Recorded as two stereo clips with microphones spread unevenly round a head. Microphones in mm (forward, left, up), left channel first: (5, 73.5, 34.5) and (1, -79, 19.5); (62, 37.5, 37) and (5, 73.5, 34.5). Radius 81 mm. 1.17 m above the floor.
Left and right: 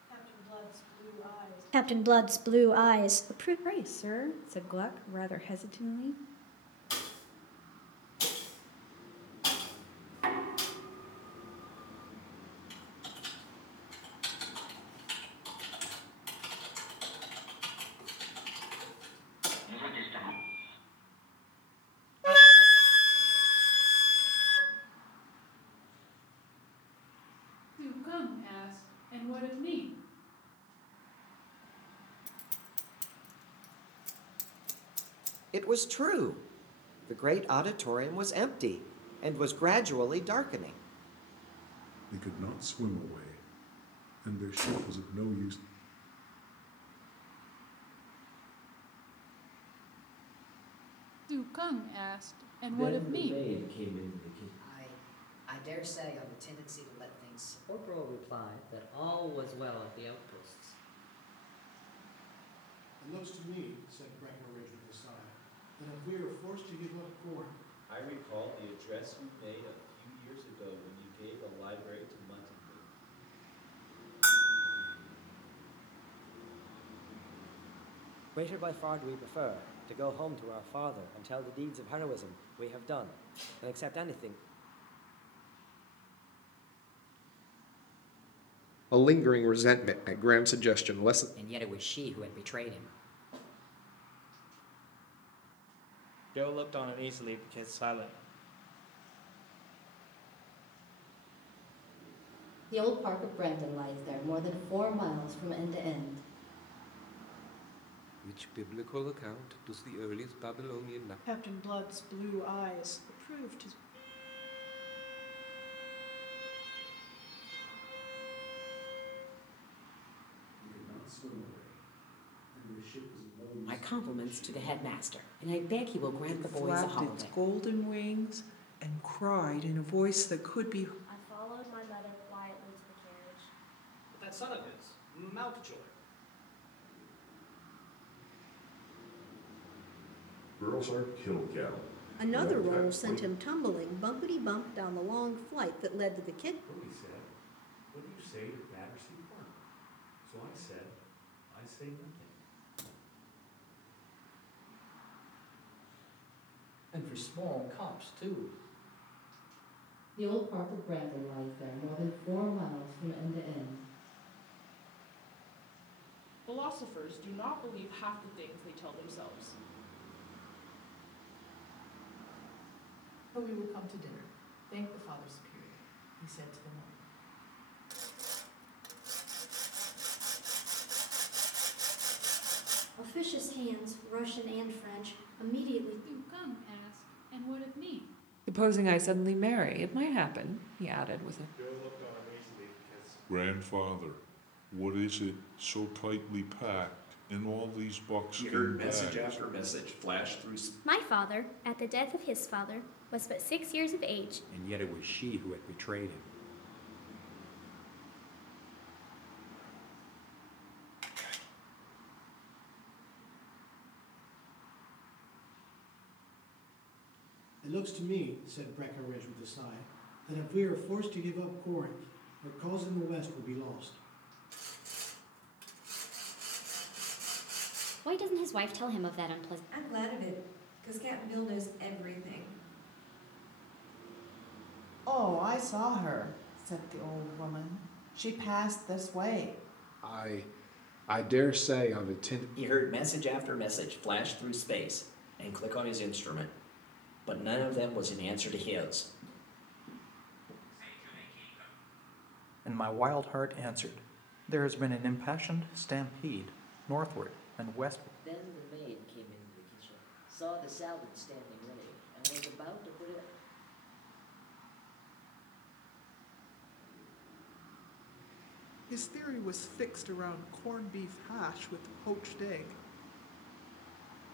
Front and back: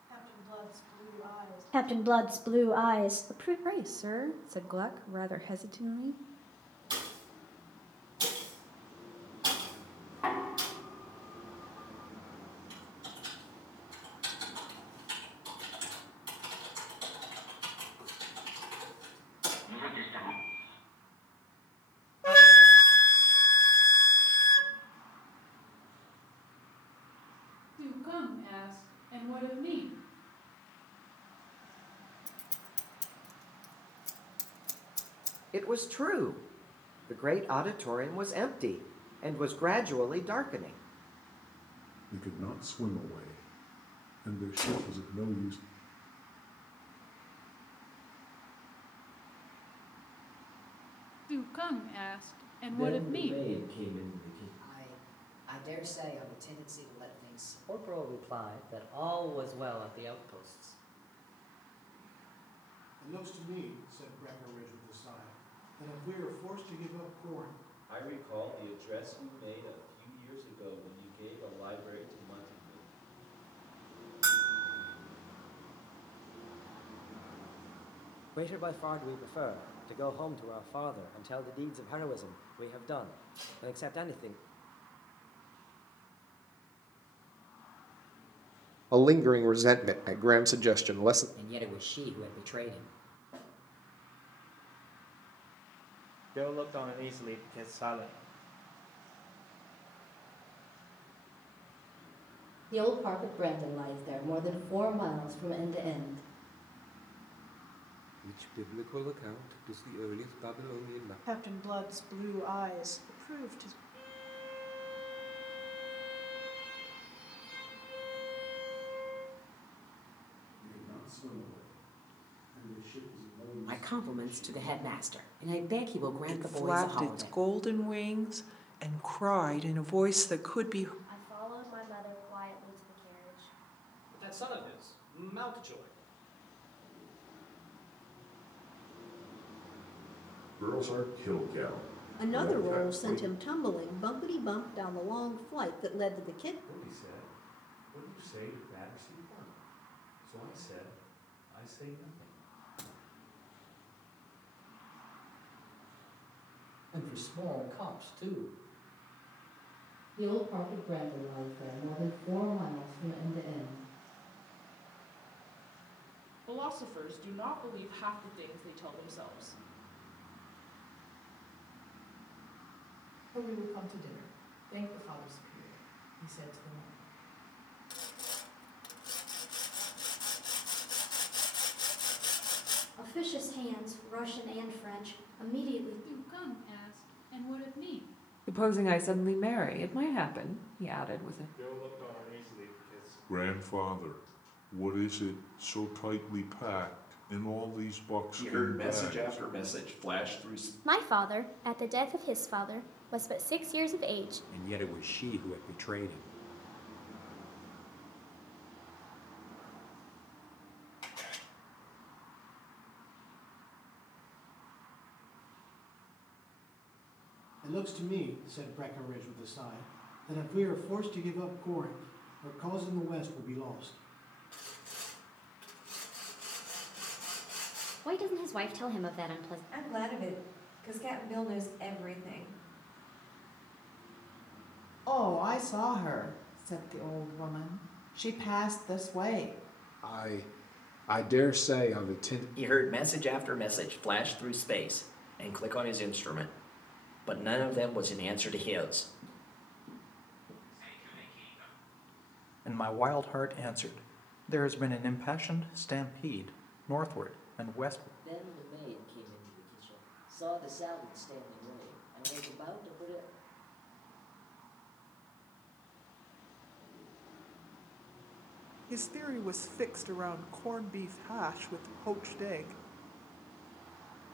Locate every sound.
0.1 s a woman speaking: 155° left, 4 m
1.7 s a woman speaking: 135° right, 0.5 m
3.6 s a woman speaking: 140° left, 0.7 m
6.9 s a pop: 155° left, 5 m
10.1 s knocking: 130° right, 1.0 m
12.7 s typing on a keyboard: 175° left, 4.5 m
19.7 s a man speaking: 160° right, 4.5 m
22.2 s a flute: 5° left, 1.4 m
27.8 s a woman speaking: 165° left, 3 m
32.3 s scissors: 5° right, 1.3 m
35.5 s a man speaking: 140° right, 0.5 m
42.1 s a man speaking: 105° right, 0.8 m
44.6 s a gunshot: 15° right, 1.1 m
51.3 s a woman speaking: 90° right, 0.5 m
52.7 s a man speaking: 145° left, 3 m
54.6 s a man speaking: 175° left, 3.5 m
57.7 s a man speaking: 110° left, 1.5 m
63.0 s a man speaking: 155° right, 2.5 m
67.9 s a man speaking: 160° right, 5.5 m
74.2 s a bell: 165° right, 0.7 m
78.4 s a man speaking: 40° right, 0.5 m
83.3 s tape being pulled: 160° left, 4 m
88.9 s a man speaking: 110° left, 0.5 m
91.4 s a man speaking: straight behind, 0.9 m
93.3 s a snare drum: 145° right, 2.5 m
96.3 s a man speaking: 150° right, 0.6 m
102.7 s a woman speaking: 160° right, 2.5 m
108.2 s a man speaking: straight behind, 0.7 m
111.3 s a woman speaking: 125° left, 1.1 m
113.9 s a violin: 140° right, 3 m
120.6 s a man speaking: straight behind, 6 m
123.7 s a woman speaking: 145° left, 1.1 m
126.3 s a woman speaking: 60° left, 0.9 m
131.1 s a woman speaking: 150° left, 2.0 m
134.1 s a man speaking: 160° left, 3 m
140.6 s a man speaking: 150° left, 4 m
142.2 s a woman speaking: 60° right, 0.8 m
146.7 s a man speaking: 165° left, 5 m
152.8 s a crack: 105° right, 3 m
156.9 s a man speaking: 175° left, 4.5 m
160.2 s a woman speaking: 175° left, 5 m
166.5 s a woman speaking: 150° left, 1.8 m
173.3 s a woman speaking: straight behind, 4 m
177.9 s sawing: 25° right, 0.5 m
183.0 s a woman speaking: 125° right, 2.5 m
186.1 s a woman speaking: 40° right, 0.9 m
188.5 s a woman speaking: 95° right, 0.6 m
191.6 s a man speaking: 120° right, 3 m
193.3 s a man speaking: 70° right, 0.7 m
198.4 s a man speaking: 120° right, 2 m
200.8 s a woman speaking: 125° left, 0.6 m
204.5 s a man speaking: 35° right, 0.5 m
211.0 s a camera shutter: 80° right, 1.2 m
217.6 s a man speaking: 140° right, 3 m
224.5 s sawing: 110° right, 1.8 m
228.1 s a woman speaking: 135° right, 0.8 m
229.7 s a woman speaking: 120° right, 4 m
235.1 s a woman speaking: 25° right, 1.5 m
240.0 s a man speaking: 20° right, 0.5 m
242.6 s a man speaking: 35° left, 1.3 m
249.2 s footsteps: 150° left, 4.5 m; by 251.3 s 155° left, 6 m
250.7 s whispering: 170° right, 1.4 m
252.7 s a man speaking: 40° right, 0.6 m
258.2 s a man speaking: 175° right, 1.9 m
262.2 s a splash: 95° right, 0.6 m
268.9 s a woman speaking: 90° left, 0.7 m